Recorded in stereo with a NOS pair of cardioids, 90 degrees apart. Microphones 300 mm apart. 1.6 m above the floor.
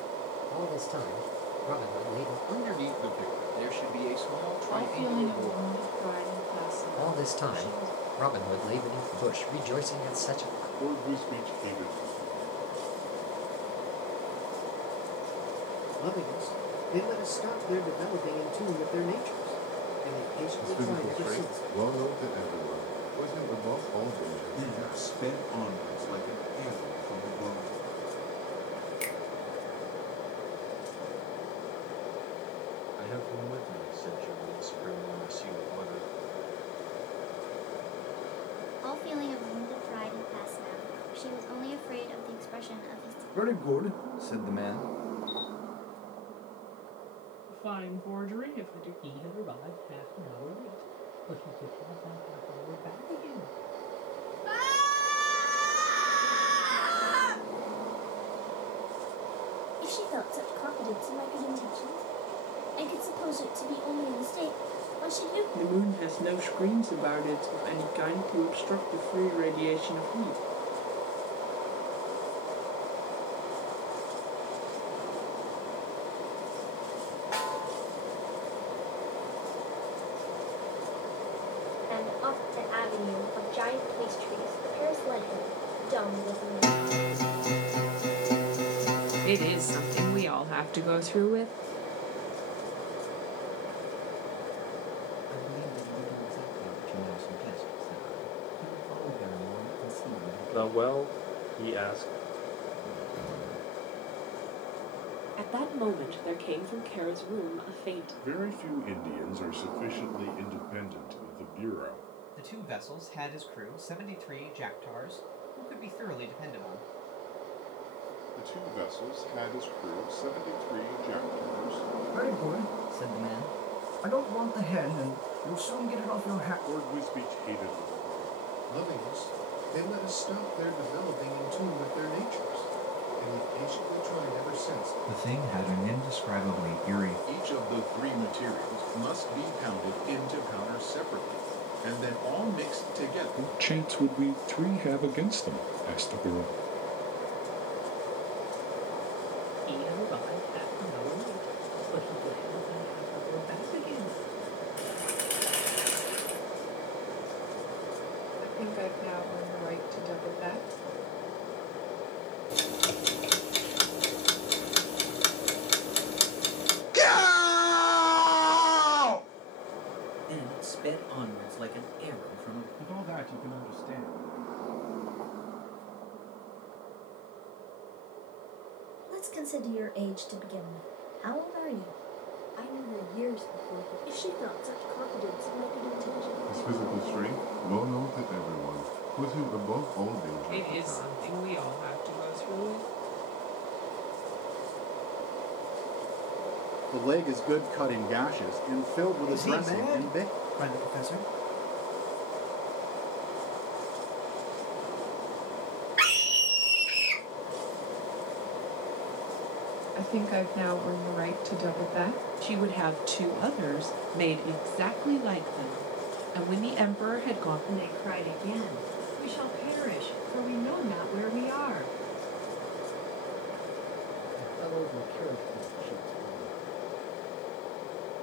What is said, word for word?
All this time, Robin Hood waited underneath the bridge. There should be a small triangular board. All this time, Robin Hood lay beneath the bush, rejoicing at such a word was much better. Loving us, they let us stop their developing in tune with their natures, and they patiently tried ever since. Well known to everyone, wasn't above all danger. Mm. Sped onwards like an arrow from the bow. I have one with me, said Julian, sprinkling a seal of water. All feeling of wounded pride had passed now. She was only afraid of the expression of his... Very good, said the man. Fine forgery if the Duke had arrived half an hour late. But he could have that half hour back again. Ah! If she felt such confidence in my good intentions, and could suppose it to be only a mistake, what should do? The moon has no screens about it of any kind to obstruct the free radiation of heat. And up the avenue of giant place trees, the Paris led him, dumb with the moon. It is something we all have to go through with. The well, he asked. At that moment there came from Kara's room a faint... Very few Indians are sufficiently independent of the Bureau. The two vessels had as crew seventy-three jack-tars, who could be thoroughly dependable. The two vessels had as crew seventy-three jack-tars. Very good, said the man. I don't want the hen, and you'll soon get it off your hat. Lord Wisbeach hated them. Loving us, they let us stop their developing in tune with their natures, and we've patiently tried ever since. The thing had an indescribably eerie... Each of the three materials must be pounded into powder separately, and then all mixed together. What chance would we three have against them? Asked the girl. He had arrived half an hour late, but he would have that half hour back again. I think I've now earned the right to double back. Go! And it sped onwards like an arrow from a... With all that you can understand. Let's consider your age to begin with. How old are you? I knew her years before her. If she felt such confidence in my good intentions. His physical strength, well known to everyone, put him above all danger. It is something we all have to go through. The leg is good cut in gashes and filled with is a dressing and bit. Cried the professor. I think I've now earned the right to double back. She would have two others made exactly like them. And when the emperor had gone, and they cried again, "We shall perish, for we know not where we are." I fell over a carriage.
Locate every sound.
0.5 s a man speaking: 20° right, 1.0 m
2.5 s a man speaking: 65° right, 0.6 m
4.7 s a woman speaking: 10° left, 1.0 m
7.0 s a man speaking: 50° left, 0.7 m
10.8 s a man speaking: 15° right, 0.8 m
16.0 s a man speaking: 30° left, 0.6 m
20.6 s a man speaking: 65° right, 1.1 m
24.6 s a man speaking: 10° left, 0.9 m
29.0 s a finger snap: 5° left, 0.8 m
33.0 s a man speaking: 5° right, 1.1 m
38.8 s a woman speaking: straight ahead, 0.8 m
43.4 s a man speaking: 35° left, 0.8 m
45.3 s a camera shutter: 25° left, 0.5 m
47.5 s a woman speaking: 50° right, 1.0 m
49.0 s a man speaking: 15° right, 1.2 m
54.5 s a shout: 45° right, 0.8 m
59.8 s a woman speaking: 10° right, 1.2 m
65.5 s a woman speaking: 35° right, 0.8 m
77.3 s a snare drum: 10° right, 1.3 m
81.9 s a woman speaking: 15° right, 1.1 m
86.6 s a guitar: 15° left, 0.8 m
89.2 s a woman speaking: 55° right, 0.6 m
95.3 s a man speaking: 65° left, 0.8 m
100.5 s a man speaking: 15° left, 0.6 m
102.8 s a cupboard door: 5° right, 1.3 m
105.4 s a woman speaking: 20° right, 0.8 m
108.2 s a man speaking: 30° right, 0.8 m
112.4 s a man speaking: 5° right, 1.2 m
118.4 s a man speaking: 15° right, 0.7 m
122.1 s a man speaking: straight ahead, 1.3 m
126.7 s a man speaking: 10° right, 0.5 m
128.7 s a man speaking: 50° right, 0.9 m
135.1 s a man speaking: 5° right, 1.3 m
137.3 s a man speaking: 55° right, 0.8 m
143.4 s a man speaking: 30° right, 0.5 m
149.7 s a man speaking: 50° right, 0.9 m
154.8 s a bird: 5° left, 0.9 m
158.4 s a woman speaking: straight ahead, 0.8 m
162.5 s ticking: 20° left, 0.7 m
166.9 s a scream: 10° left, 0.6 m
170.3 s a man speaking: 45° right, 1.0 m
172.8 s a man speaking: 5° right, 1.2 m
179.1 s a woman speaking: 40° right, 1.0 m
182.6 s a woman speaking: 40° left, 0.7 m
184.1 s a woman speaking: 15° left, 0.6 m
186.5 s a man speaking: 5° right, 1.3 m
190.5 s a woman speaking: 65° right, 1.1 m
196.9 s a man speaking: 10° right, 0.6 m
199.2 s a man speaking: 70° left, 0.7 m
206.0 s a scream: 35° right, 1.1 m
209.9 s a woman speaking: 50° right, 1.1 m
212.4 s a woman speaking: 50° right, 0.8 m
217.7 s a woman speaking: 60° right, 1.0 m
224.4 s a man speaking: 45° right, 1.0 m